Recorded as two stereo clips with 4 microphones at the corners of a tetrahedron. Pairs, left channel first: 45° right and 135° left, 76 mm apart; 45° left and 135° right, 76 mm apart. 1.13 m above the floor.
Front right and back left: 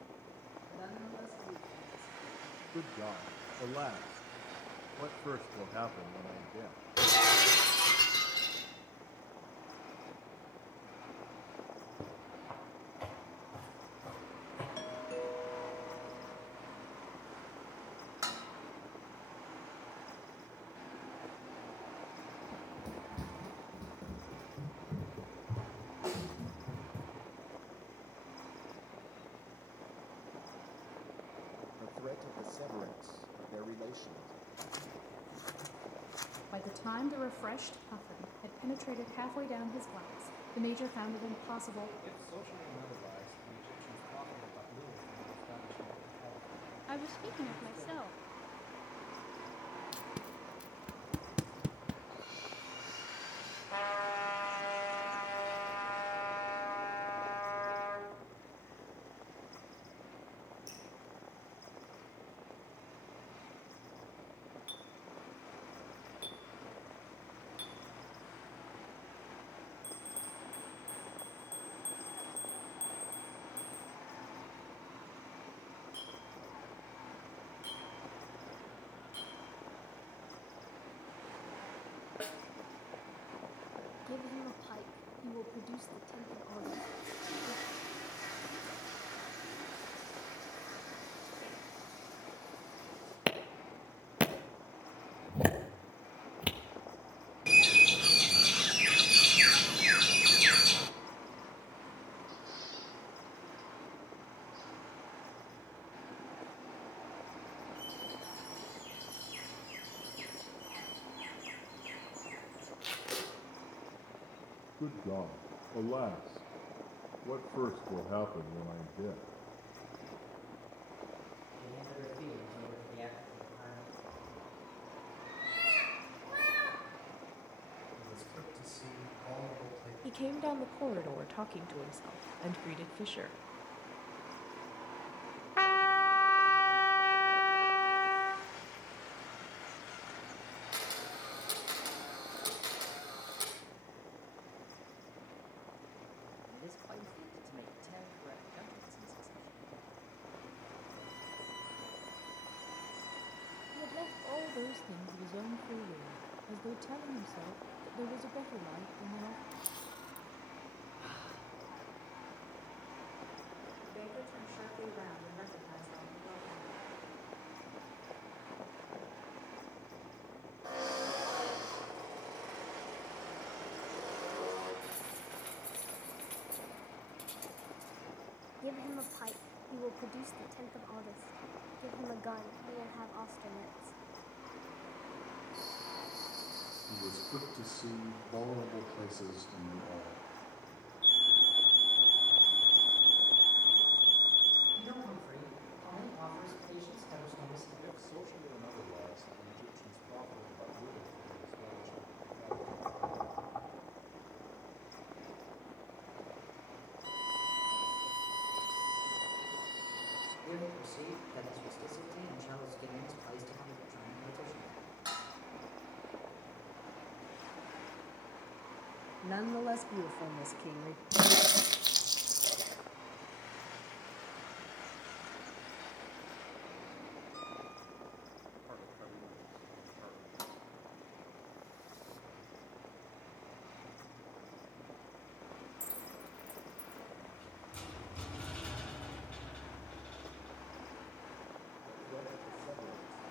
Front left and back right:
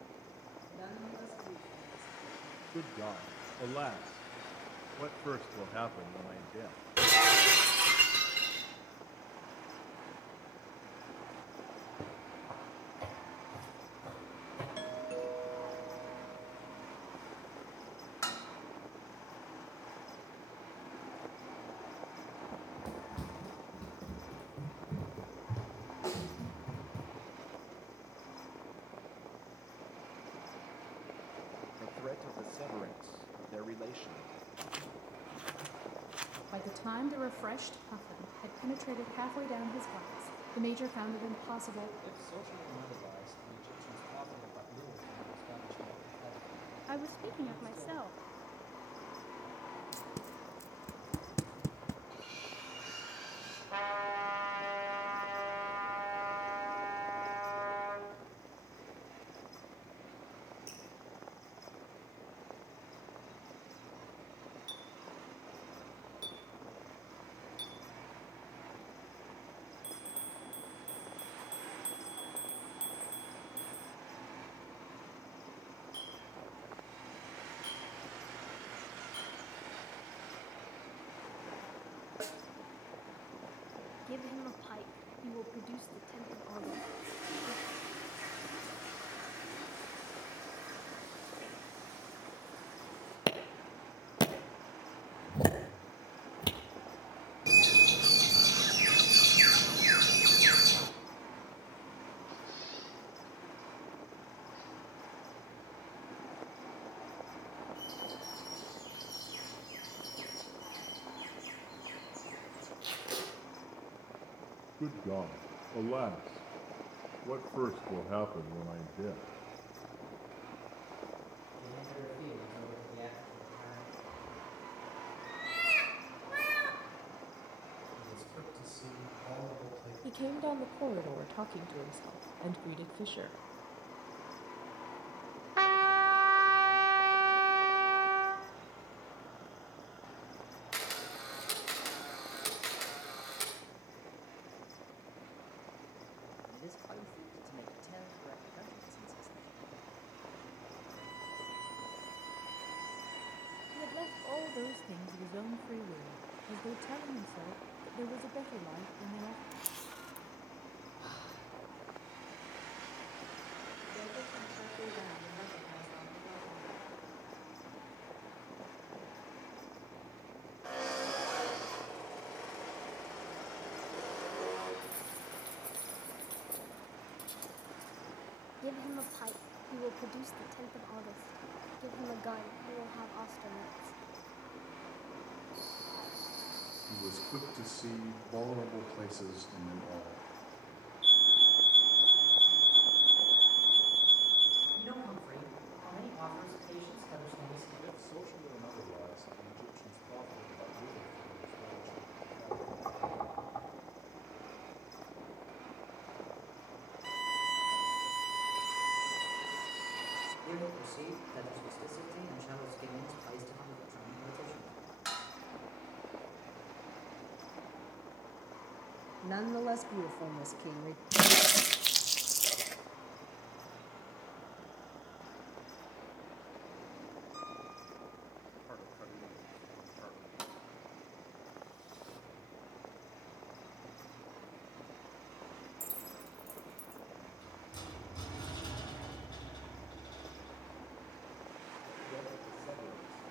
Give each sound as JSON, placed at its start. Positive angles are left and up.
{"t": 0.7, "sound": "a woman speaking", "azimuth_deg": -115, "distance_m": 7.0}
{"t": 2.7, "sound": "a man speaking", "azimuth_deg": 115, "distance_m": 0.8}
{"t": 7.0, "sound": "breaking glass", "azimuth_deg": -75, "distance_m": 3.5}
{"t": 12.0, "sound": "footsteps", "azimuth_deg": -170, "distance_m": 2.5}
{"t": 14.8, "sound": "a doorbell", "azimuth_deg": -90, "distance_m": 2.0}
{"t": 18.2, "sound": "dishes clattering", "azimuth_deg": 90, "distance_m": 1.3}
{"t": 22.5, "sound": "running footsteps", "azimuth_deg": 145, "distance_m": 3.0}
{"t": 26.0, "sound": "a snare drum", "azimuth_deg": 90, "distance_m": 3.0}
{"t": 31.8, "sound": "a man speaking", "azimuth_deg": 150, "distance_m": 0.9}
{"t": 34.6, "sound": "scissors", "azimuth_deg": -60, "distance_m": 0.7}
{"t": 36.5, "sound": "a woman speaking", "azimuth_deg": -95, "distance_m": 1.4}
{"t": 42.0, "sound": "a man speaking", "azimuth_deg": -110, "distance_m": 3.0}
{"t": 46.9, "sound": "a woman speaking", "azimuth_deg": -115, "distance_m": 0.6}
{"t": 49.9, "sound": "tape being pulled", "azimuth_deg": 65, "distance_m": 0.6}
{"t": 52.1, "sound": "cutlery clinking", "azimuth_deg": 130, "distance_m": 8.5}
{"t": 53.7, "sound": "a trumpet", "azimuth_deg": -90, "distance_m": 4.0}
{"t": 60.7, "sound": "dripping", "azimuth_deg": 170, "distance_m": 5.0}
{"t": 64.7, "sound": "a clink", "azimuth_deg": -160, "distance_m": 1.3}
{"t": 69.8, "sound": "a bell", "azimuth_deg": -65, "distance_m": 0.6}
{"t": 75.9, "sound": "a clink", "azimuth_deg": -170, "distance_m": 7.0}
{"t": 82.2, "sound": "a snare drum", "azimuth_deg": -110, "distance_m": 1.3}
{"t": 84.1, "sound": "a woman speaking", "azimuth_deg": -25, "distance_m": 1.2}
{"t": 86.6, "sound": "a toilet flushing", "azimuth_deg": -85, "distance_m": 4.5}
{"t": 93.3, "sound": "a clap", "azimuth_deg": 60, "distance_m": 0.9}
{"t": 97.5, "sound": "a bird", "azimuth_deg": -145, "distance_m": 0.6}
{"t": 102.3, "sound": "a squeak", "azimuth_deg": 110, "distance_m": 5.0}
{"t": 107.8, "sound": "a bird", "azimuth_deg": 15, "distance_m": 2.5}
{"t": 112.8, "sound": "tape being pulled", "azimuth_deg": -130, "distance_m": 3.0}
{"t": 114.8, "sound": "a man speaking", "azimuth_deg": -50, "distance_m": 0.9}
{"t": 121.6, "sound": "a man speaking", "azimuth_deg": -135, "distance_m": 8.0}
{"t": 124.1, "sound": "a cat meowing", "azimuth_deg": 135, "distance_m": 3.0}
{"t": 128.0, "sound": "a man speaking", "azimuth_deg": -140, "distance_m": 6.5}
{"t": 130.0, "sound": "a woman speaking", "azimuth_deg": -140, "distance_m": 0.9}
{"t": 135.6, "sound": "a trumpet", "azimuth_deg": -100, "distance_m": 0.8}
{"t": 140.7, "sound": "a camera shutter", "azimuth_deg": 130, "distance_m": 4.5}
{"t": 146.5, "sound": "a man speaking", "azimuth_deg": 85, "distance_m": 1.7}
{"t": 150.9, "sound": "a violin", "azimuth_deg": 175, "distance_m": 5.5}
{"t": 153.8, "sound": "a woman speaking", "azimuth_deg": 165, "distance_m": 0.8}
{"t": 159.5, "sound": "a camera shutter", "azimuth_deg": -40, "distance_m": 0.7}
{"t": 161.0, "sound": "breathing", "azimuth_deg": 65, "distance_m": 3.5}
{"t": 163.9, "sound": "a woman speaking", "azimuth_deg": -165, "distance_m": 3.5}
{"t": 170.6, "sound": "a drill", "azimuth_deg": 125, "distance_m": 5.5}
{"t": 174.8, "sound": "keys jangling", "azimuth_deg": 35, "distance_m": 3.5}
{"t": 178.6, "sound": "a woman speaking", "azimuth_deg": -175, "distance_m": 0.6}
{"t": 185.5, "sound": "a bell", "azimuth_deg": 150, "distance_m": 9.5}
{"t": 186.9, "sound": "a man speaking", "azimuth_deg": -65, "distance_m": 2.0}
{"t": 191.0, "sound": "a fire alarm", "azimuth_deg": 135, "distance_m": 5.0}
{"t": 194.8, "sound": "a man speaking", "azimuth_deg": 160, "distance_m": 5.0}
{"t": 197.8, "sound": "a man speaking", "azimuth_deg": 95, "distance_m": 3.0}
{"t": 202.5, "sound": "knocking", "azimuth_deg": 10, "distance_m": 2.5}
{"t": 207.0, "sound": "a violin", "azimuth_deg": 140, "distance_m": 0.8}
{"t": 210.4, "sound": "a man speaking", "azimuth_deg": -85, "distance_m": 4.0}
{"t": 215.1, "sound": "dishes clattering", "azimuth_deg": 135, "distance_m": 4.5}
{"t": 219.2, "sound": "a woman speaking", "azimuth_deg": -175, "distance_m": 0.9}
{"t": 221.1, "sound": "a crack", "azimuth_deg": 130, "distance_m": 0.9}
{"t": 227.3, "sound": "a piano", "azimuth_deg": -90, "distance_m": 3.5}
{"t": 228.7, "sound": "a man speaking", "azimuth_deg": 105, "distance_m": 2.0}
{"t": 230.4, "sound": "a thud", "azimuth_deg": -60, "distance_m": 1.3}
{"t": 235.8, "sound": "keys jangling", "azimuth_deg": -50, "distance_m": 1.5}
{"t": 237.2, "sound": "a rattle", "azimuth_deg": 30, "distance_m": 3.5}
{"t": 241.9, "sound": "a man speaking", "azimuth_deg": 95, "distance_m": 4.0}